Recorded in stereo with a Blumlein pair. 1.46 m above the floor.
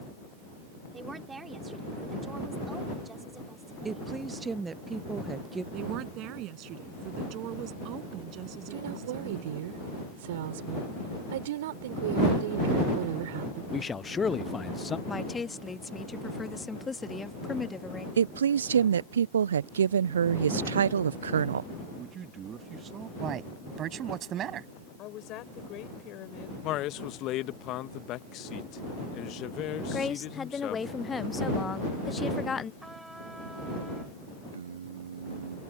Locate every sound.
0.9 s a woman speaking: 15° right
3.9 s a woman speaking: 15° right
5.7 s a woman speaking: 40° right
8.7 s a woman speaking: 55° right
13.7 s a man speaking: 15° left
15.1 s a woman speaking: 10° left
18.2 s a woman speaking: 65° right
21.8 s a man speaking: 25° right
23.2 s a man speaking: 30° right
25.0 s a woman speaking: 35° left
26.6 s a man speaking: 35° left
29.9 s a woman speaking: 15° left
32.8 s a trumpet: 5° right
34.5 s singing: 65° right